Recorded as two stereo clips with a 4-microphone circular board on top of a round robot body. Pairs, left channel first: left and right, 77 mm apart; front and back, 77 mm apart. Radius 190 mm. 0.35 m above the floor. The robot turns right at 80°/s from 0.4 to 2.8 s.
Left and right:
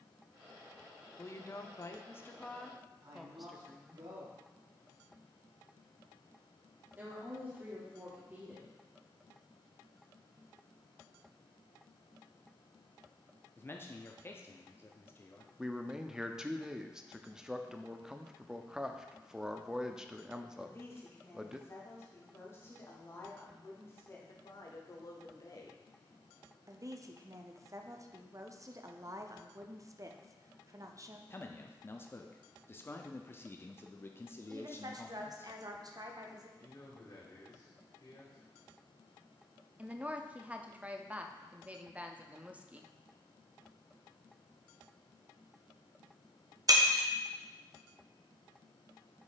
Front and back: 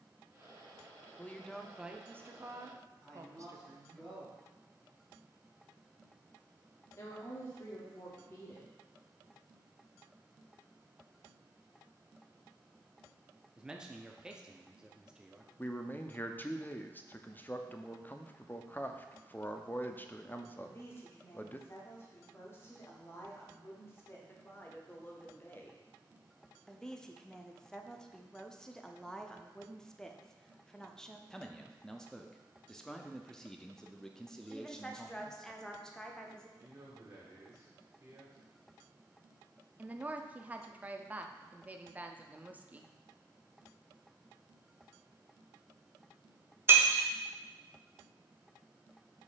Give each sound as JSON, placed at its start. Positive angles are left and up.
{"t": 1.2, "sound": "a woman speaking", "azimuth_deg": 55, "distance_m": 1.0}
{"t": 3.0, "sound": "a man speaking", "azimuth_deg": -80, "distance_m": 2.5}
{"t": 7.0, "sound": "a woman speaking", "azimuth_deg": -35, "distance_m": 1.8}
{"t": 13.6, "sound": "a man speaking", "azimuth_deg": 110, "distance_m": 0.9}
{"t": 15.6, "sound": "a man speaking", "azimuth_deg": -20, "distance_m": 0.8}
{"t": 20.6, "sound": "a woman speaking", "azimuth_deg": 45, "distance_m": 2.0}
{"t": 24.3, "sound": "a woman speaking", "azimuth_deg": 60, "distance_m": 1.4}
{"t": 26.7, "sound": "a woman speaking", "azimuth_deg": -80, "distance_m": 1.0}
{"t": 31.3, "sound": "a man speaking", "azimuth_deg": 75, "distance_m": 0.8}
{"t": 34.5, "sound": "a woman speaking", "azimuth_deg": -80, "distance_m": 1.3}
{"t": 36.6, "sound": "a man speaking", "azimuth_deg": 120, "distance_m": 1.9}
{"t": 39.8, "sound": "a woman speaking", "azimuth_deg": -140, "distance_m": 0.9}
{"t": 46.7, "sound": "breaking glass", "azimuth_deg": -125, "distance_m": 1.1}